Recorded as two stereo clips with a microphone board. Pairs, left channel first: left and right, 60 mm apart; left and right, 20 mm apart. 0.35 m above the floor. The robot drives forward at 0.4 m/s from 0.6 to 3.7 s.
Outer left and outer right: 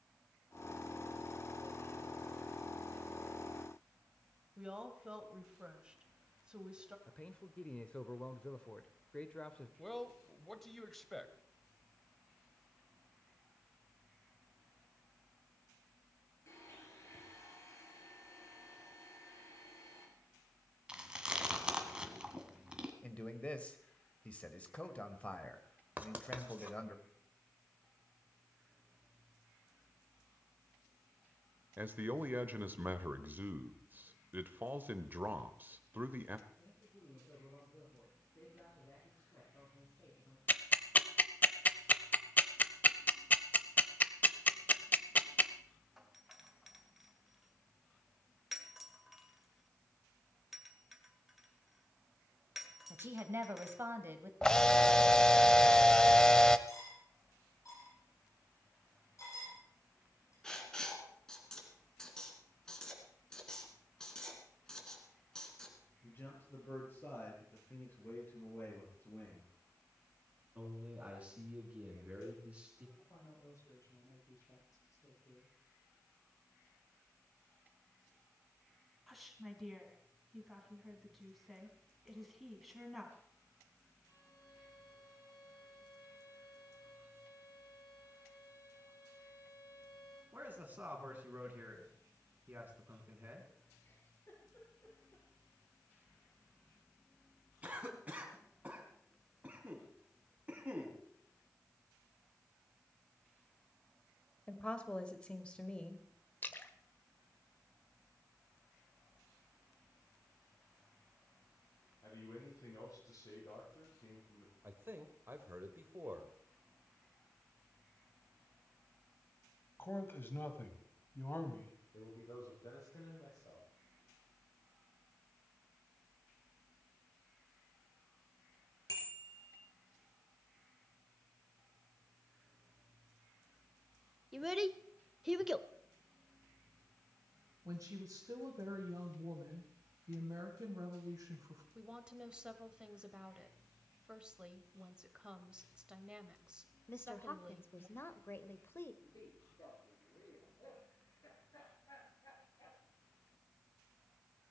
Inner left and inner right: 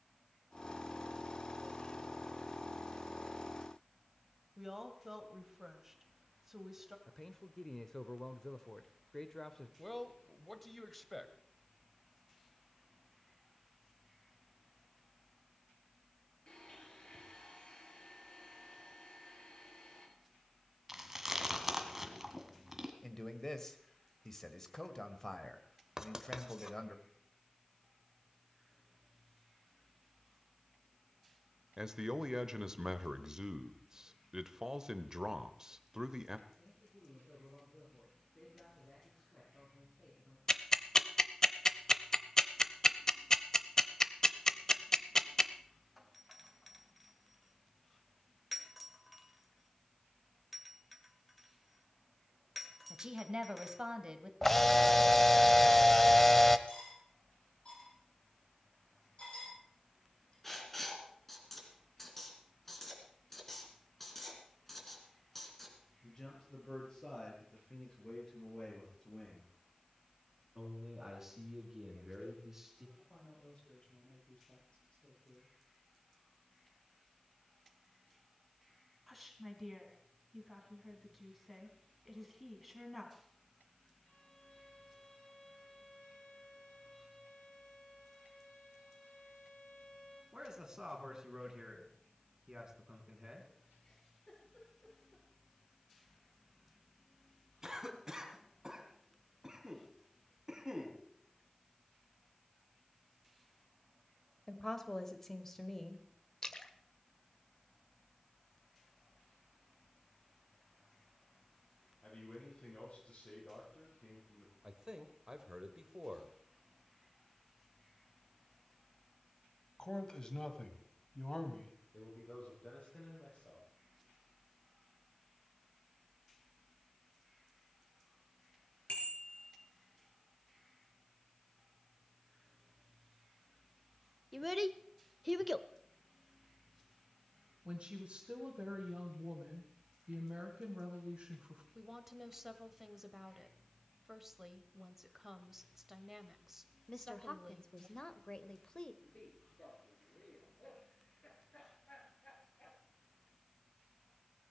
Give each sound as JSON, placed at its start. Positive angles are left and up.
{"t": 4.6, "sound": "a woman speaking", "side_deg": -15, "distance_m": 2.0}
{"t": 7.1, "sound": "a man speaking", "side_deg": 20, "distance_m": 0.8}
{"t": 9.8, "sound": "a man speaking", "side_deg": 5, "distance_m": 1.4}
{"t": 16.5, "sound": "a blender", "side_deg": 50, "distance_m": 3.0}
{"t": 20.9, "sound": "chewing", "side_deg": -15, "distance_m": 1.7}
{"t": 23.0, "sound": "a man speaking", "side_deg": 20, "distance_m": 1.6}
{"t": 26.0, "sound": "writing", "side_deg": -25, "distance_m": 1.4}
{"t": 31.8, "sound": "a man speaking", "side_deg": -30, "distance_m": 1.0}
{"t": 36.5, "sound": "a man speaking", "side_deg": 50, "distance_m": 5.0}
{"t": 40.5, "sound": "ticking", "side_deg": 30, "distance_m": 0.7}
{"t": 46.0, "sound": "a doorbell", "side_deg": -5, "distance_m": 1.6}
{"t": 52.9, "sound": "a woman speaking", "side_deg": -40, "distance_m": 1.8}
{"t": 54.4, "sound": "a camera shutter", "side_deg": 10, "distance_m": 0.8}
{"t": 56.7, "sound": "cutlery clinking", "side_deg": 55, "distance_m": 9.0}
{"t": 60.4, "sound": "writing", "side_deg": 10, "distance_m": 2.5}
{"t": 66.0, "sound": "a man speaking", "side_deg": 35, "distance_m": 6.5}
{"t": 70.5, "sound": "a man speaking", "side_deg": -20, "distance_m": 4.5}
{"t": 73.0, "sound": "a man speaking", "side_deg": 60, "distance_m": 10.0}
{"t": 79.1, "sound": "a woman speaking", "side_deg": 0, "distance_m": 3.5}
{"t": 84.0, "sound": "a violin", "side_deg": 85, "distance_m": 9.5}
{"t": 90.3, "sound": "a man speaking", "side_deg": -25, "distance_m": 3.5}
{"t": 93.8, "sound": "a giggle", "side_deg": 45, "distance_m": 6.5}
{"t": 97.6, "sound": "a cough", "side_deg": -25, "distance_m": 3.5}
{"t": 104.5, "sound": "a woman speaking", "side_deg": 20, "distance_m": 1.7}
{"t": 106.4, "sound": "a splash", "side_deg": 35, "distance_m": 0.9}
{"t": 112.0, "sound": "a man speaking", "side_deg": 75, "distance_m": 10.0}
{"t": 114.6, "sound": "a man speaking", "side_deg": -35, "distance_m": 1.7}
{"t": 119.8, "sound": "a man speaking", "side_deg": 35, "distance_m": 2.0}
{"t": 121.9, "sound": "a man speaking", "side_deg": 80, "distance_m": 8.0}
{"t": 128.9, "sound": "a bicycle bell", "side_deg": 75, "distance_m": 4.5}
{"t": 134.3, "sound": "a child speaking", "side_deg": -5, "distance_m": 0.6}
{"t": 137.7, "sound": "a woman speaking", "side_deg": -50, "distance_m": 2.5}
{"t": 141.8, "sound": "a woman speaking", "side_deg": -15, "distance_m": 1.5}
{"t": 146.9, "sound": "a woman speaking", "side_deg": 40, "distance_m": 1.0}
{"t": 149.0, "sound": "a man speaking", "side_deg": 75, "distance_m": 6.0}